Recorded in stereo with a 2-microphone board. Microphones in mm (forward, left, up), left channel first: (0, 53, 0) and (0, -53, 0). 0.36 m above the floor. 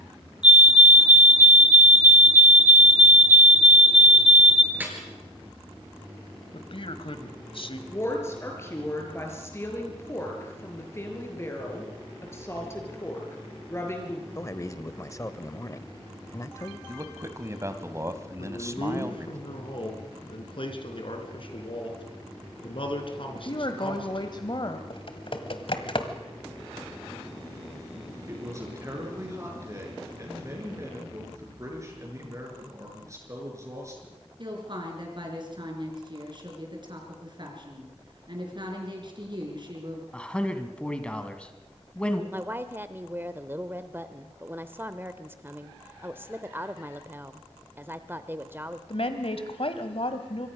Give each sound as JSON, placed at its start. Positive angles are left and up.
{"t": 0.4, "sound": "a fire alarm", "side_deg": -10, "distance_m": 1.8}
{"t": 4.7, "sound": "dripping", "side_deg": -15, "distance_m": 4.0}
{"t": 6.5, "sound": "a man speaking", "side_deg": 55, "distance_m": 2.0}
{"t": 7.9, "sound": "a woman speaking", "side_deg": 25, "distance_m": 5.5}
{"t": 14.3, "sound": "a man speaking", "side_deg": 30, "distance_m": 1.2}
{"t": 16.9, "sound": "a man speaking", "side_deg": -30, "distance_m": 1.9}
{"t": 18.4, "sound": "a man speaking", "side_deg": 55, "distance_m": 3.5}
{"t": 23.4, "sound": "a woman speaking", "side_deg": 45, "distance_m": 1.4}
{"t": 24.9, "sound": "typing on a keyboard", "side_deg": 55, "distance_m": 1.7}
{"t": 28.3, "sound": "a woman speaking", "side_deg": -30, "distance_m": 6.5}
{"t": 34.4, "sound": "a woman speaking", "side_deg": -45, "distance_m": 5.5}
{"t": 40.1, "sound": "a man speaking", "side_deg": 10, "distance_m": 2.5}
{"t": 42.3, "sound": "a woman speaking", "side_deg": -20, "distance_m": 1.1}
{"t": 48.9, "sound": "a woman speaking", "side_deg": 60, "distance_m": 1.9}